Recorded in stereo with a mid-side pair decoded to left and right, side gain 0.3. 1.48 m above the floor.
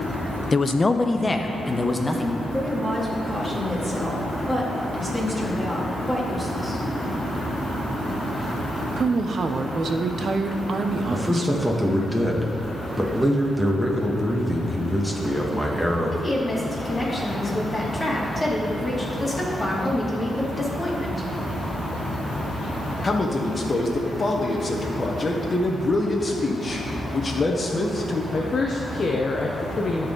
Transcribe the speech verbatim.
There was nobody there, and there was nothing. Very wise precaution in itself, but as things turned out, quite useless. Colonel Howard was a retired Army officer. At first I thought they were dead, but later their regular breathing convinced me of my error. He had missed connections with that track. Teddy had reached the Smith farm only to meet with disappointment. Hamilton exposed the folly of such a project in a brilliant speech, which led Smith to take first care at putting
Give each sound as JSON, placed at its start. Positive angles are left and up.
{"t": 0.5, "sound": "a man speaking", "azimuth_deg": 45, "distance_m": 0.6}
{"t": 2.4, "sound": "a woman speaking", "azimuth_deg": -5, "distance_m": 3.0}
{"t": 9.0, "sound": "a woman speaking", "azimuth_deg": -65, "distance_m": 0.8}
{"t": 11.1, "sound": "a man speaking", "azimuth_deg": -5, "distance_m": 1.9}
{"t": 16.1, "sound": "a woman speaking", "azimuth_deg": 25, "distance_m": 2.5}
{"t": 23.0, "sound": "a man speaking", "azimuth_deg": 40, "distance_m": 1.3}
{"t": 28.3, "sound": "a woman speaking", "azimuth_deg": 50, "distance_m": 0.9}